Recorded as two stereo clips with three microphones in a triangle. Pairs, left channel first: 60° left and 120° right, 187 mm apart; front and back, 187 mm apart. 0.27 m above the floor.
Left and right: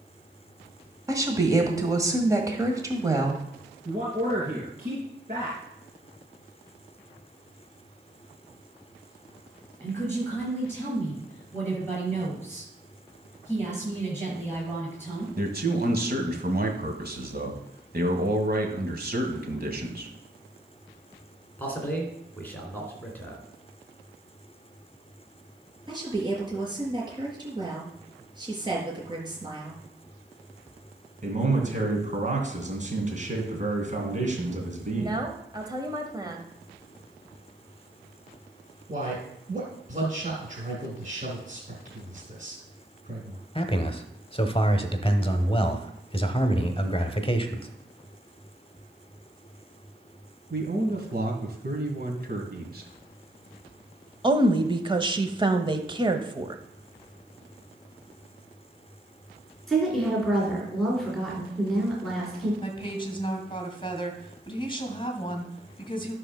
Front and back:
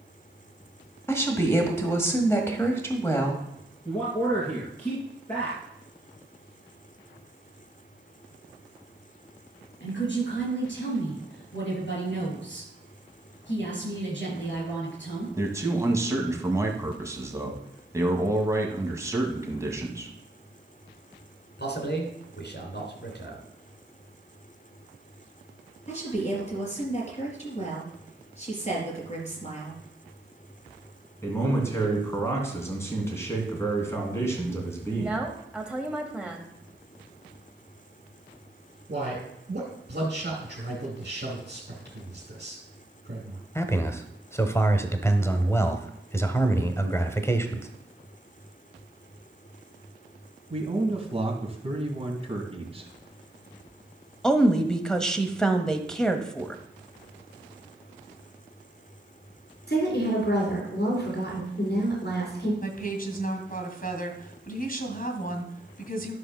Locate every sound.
1.1 s a woman speaking: 65° right, 1.6 m
3.9 s a man speaking: 70° right, 3 m
9.8 s a woman speaking: 20° right, 6 m
15.4 s a man speaking: 110° right, 1.7 m
21.6 s a man speaking: 20° right, 3 m
25.9 s a woman speaking: 55° right, 4 m
31.2 s a man speaking: 75° right, 2.5 m
35.0 s a woman speaking: 105° right, 1.5 m
38.9 s a man speaking: 160° right, 2.5 m
43.5 s a man speaking: 60° left, 1.0 m
50.5 s a man speaking: 130° right, 2 m
54.2 s a woman speaking: 80° right, 1.0 m
59.7 s a woman speaking: 30° right, 3.5 m
62.6 s a woman speaking: 5° left, 2.0 m